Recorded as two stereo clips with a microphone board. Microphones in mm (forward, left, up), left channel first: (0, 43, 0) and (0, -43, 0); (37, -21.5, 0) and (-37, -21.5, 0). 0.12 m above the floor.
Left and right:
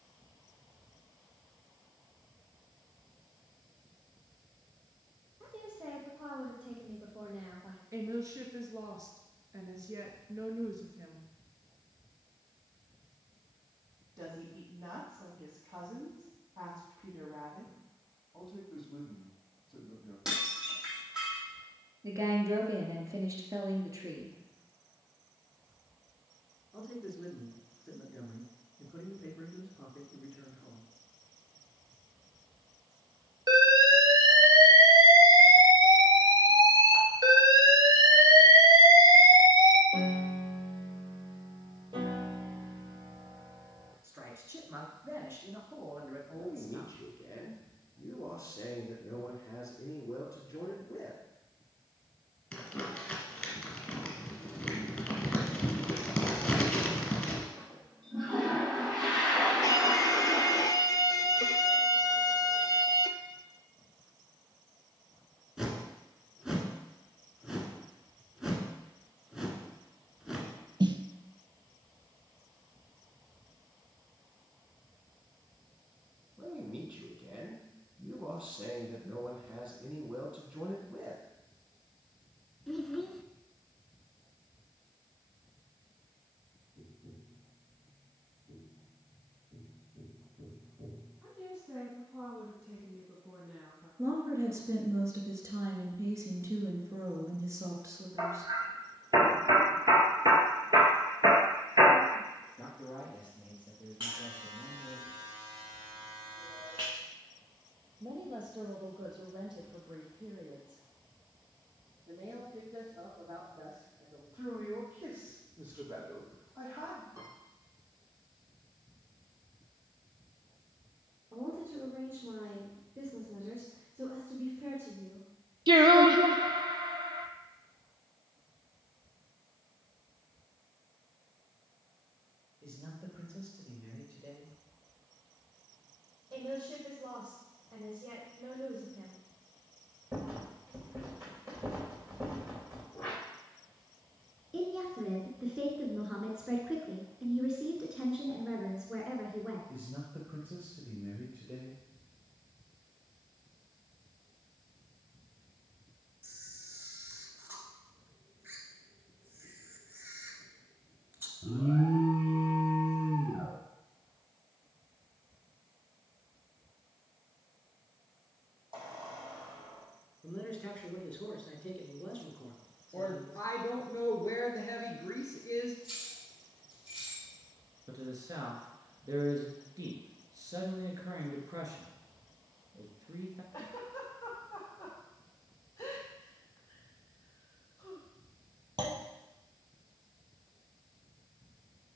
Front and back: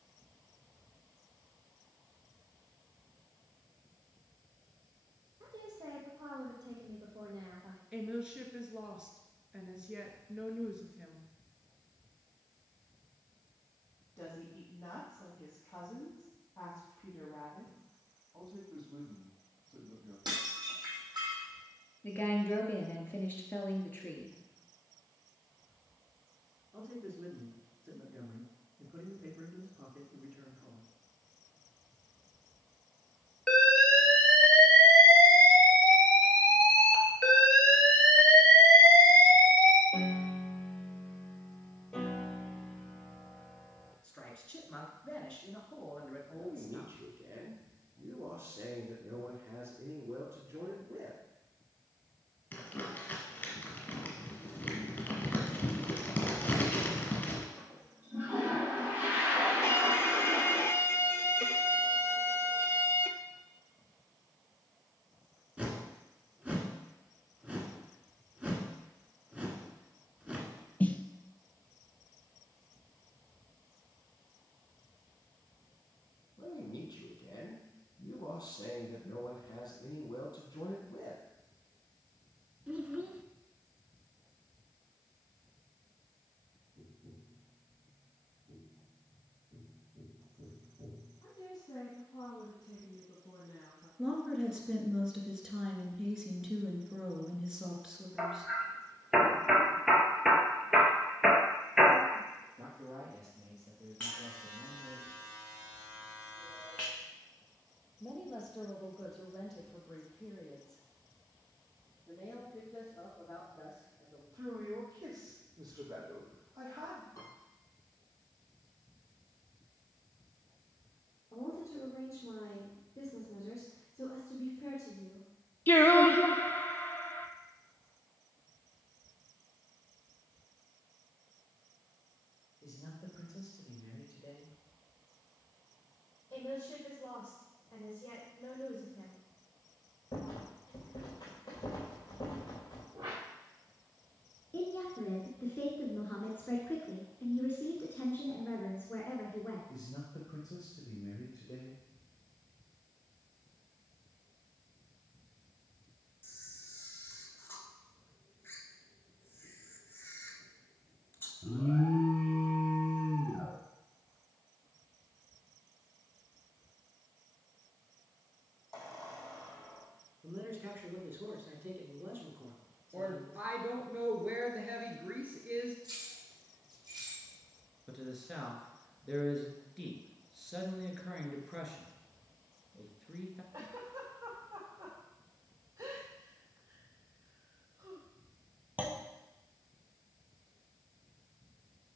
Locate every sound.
5.4 s a woman speaking: 165° right, 2.5 m
7.9 s a woman speaking: 105° right, 1.5 m
14.2 s a woman speaking: 60° right, 3.5 m
18.3 s a man speaking: 175° right, 3.5 m
20.2 s dishes clattering: 175° right, 3 m
22.0 s a woman speaking: 60° right, 1.9 m
26.7 s a man speaking: straight behind, 1.9 m
33.5 s an alarm: 75° right, 1.6 m
39.9 s a piano: 80° right, 1.3 m
44.0 s a man speaking: 65° right, 1.8 m
46.4 s a man speaking: 140° left, 3 m
52.5 s crumpling: 25° left, 1.7 m
57.6 s a toilet flushing: 115° right, 4 m
59.6 s a violin: 50° left, 0.5 m
65.6 s a whoosh: 160° right, 1.6 m
70.8 s a snare drum: 70° right, 0.6 m
76.4 s a man speaking: 20° right, 3 m
82.7 s a child speaking: 165° left, 0.6 m
86.8 s tapping: 140° right, 4.5 m
91.2 s a woman speaking: 20° right, 3 m
94.0 s a woman speaking: 100° right, 1.9 m
98.2 s hammering: 95° right, 2 m
102.6 s a man speaking: 160° right, 2 m
104.0 s a buzzer: 75° right, 3.5 m
108.0 s a woman speaking: 80° right, 2.5 m
112.1 s a man speaking: 90° right, 3.5 m
114.3 s a man speaking: 150° right, 4 m
117.2 s a piano: 45° right, 3 m
121.3 s a woman speaking: 35° right, 1.9 m
125.7 s singing: 65° right, 0.6 m
132.6 s a man speaking: 35° right, 3.5 m
136.3 s a woman speaking: 65° right, 4 m
140.1 s a rattle: 30° right, 3 m
142.9 s a whoosh: 165° left, 2.5 m
144.5 s a woman speaking: 20° right, 1.2 m
149.7 s a man speaking: 25° right, 2.0 m
156.2 s a camera shutter: 40° right, 1.2 m
161.4 s an alarm: 50° right, 1.2 m
166.3 s a squeak: 80° right, 3 m
170.2 s a man speaking: 155° left, 1.5 m
172.9 s a woman speaking: 125° left, 2 m
175.8 s keys jangling: 170° right, 3 m
177.9 s a man speaking: 90° right, 1.5 m
183.5 s a giggle: 150° left, 2.5 m
188.8 s a clunk: 110° right, 1.2 m